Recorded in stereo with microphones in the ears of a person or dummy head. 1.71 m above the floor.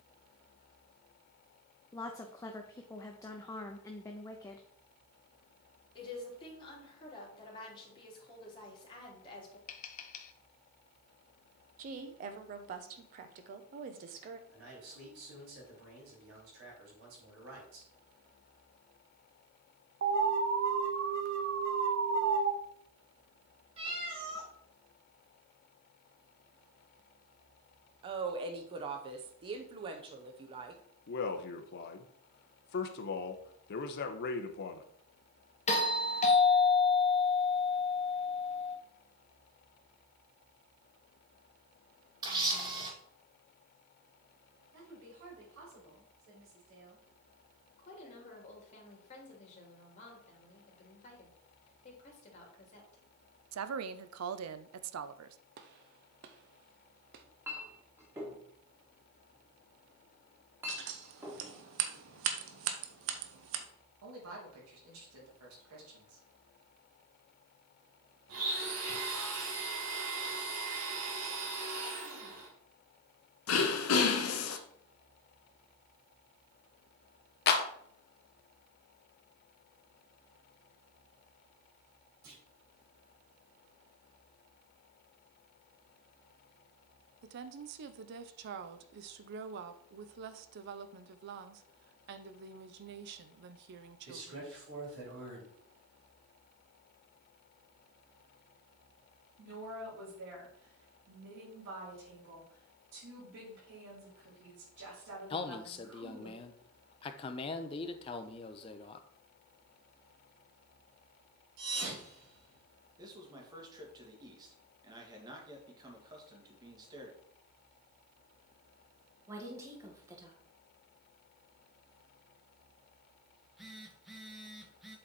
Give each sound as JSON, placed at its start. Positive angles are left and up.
{"t": 1.9, "sound": "a woman speaking", "side_deg": 20, "distance_m": 0.6}
{"t": 6.0, "sound": "a woman speaking", "side_deg": 30, "distance_m": 3.0}
{"t": 9.7, "sound": "tapping", "side_deg": 40, "distance_m": 0.8}
{"t": 11.8, "sound": "a woman speaking", "side_deg": -45, "distance_m": 0.7}
{"t": 14.5, "sound": "a man speaking", "side_deg": -85, "distance_m": 5.0}
{"t": 20.0, "sound": "an alarm", "side_deg": -60, "distance_m": 1.0}
{"t": 23.8, "sound": "a cat meowing", "side_deg": -35, "distance_m": 2.5}
{"t": 28.0, "sound": "a woman speaking", "side_deg": -25, "distance_m": 0.6}
{"t": 31.1, "sound": "a man speaking", "side_deg": 50, "distance_m": 1.0}
{"t": 35.7, "sound": "a doorbell", "side_deg": 40, "distance_m": 1.0}
{"t": 42.2, "sound": "a camera shutter", "side_deg": -25, "distance_m": 2.5}
{"t": 44.7, "sound": "a woman speaking", "side_deg": -80, "distance_m": 3.5}
{"t": 47.8, "sound": "a woman speaking", "side_deg": 40, "distance_m": 2.5}
{"t": 53.5, "sound": "a woman speaking", "side_deg": -85, "distance_m": 0.6}
{"t": 55.6, "sound": "a gunshot", "side_deg": -50, "distance_m": 0.6}
{"t": 57.1, "sound": "a clink", "side_deg": -10, "distance_m": 1.4}
{"t": 60.7, "sound": "scissors", "side_deg": -75, "distance_m": 1.0}
{"t": 64.0, "sound": "a man speaking", "side_deg": -85, "distance_m": 3.0}
{"t": 68.3, "sound": "a blender", "side_deg": -85, "distance_m": 2.0}
{"t": 73.5, "sound": "throat clearing", "side_deg": 85, "distance_m": 0.8}
{"t": 77.5, "sound": "a clap", "side_deg": 55, "distance_m": 1.0}
{"t": 82.2, "sound": "a clunk", "side_deg": -70, "distance_m": 5.0}
{"t": 87.2, "sound": "a woman speaking", "side_deg": -60, "distance_m": 0.7}
{"t": 94.1, "sound": "a man speaking", "side_deg": -75, "distance_m": 3.5}
{"t": 99.4, "sound": "a woman speaking", "side_deg": -65, "distance_m": 4.0}
{"t": 105.3, "sound": "a man speaking", "side_deg": 30, "distance_m": 0.8}
{"t": 111.6, "sound": "a thud", "side_deg": -70, "distance_m": 3.5}
{"t": 113.0, "sound": "a man speaking", "side_deg": -25, "distance_m": 1.9}
{"t": 119.3, "sound": "a woman speaking", "side_deg": -20, "distance_m": 1.8}
{"t": 123.3, "sound": "a phone buzzing", "side_deg": 0, "distance_m": 1.2}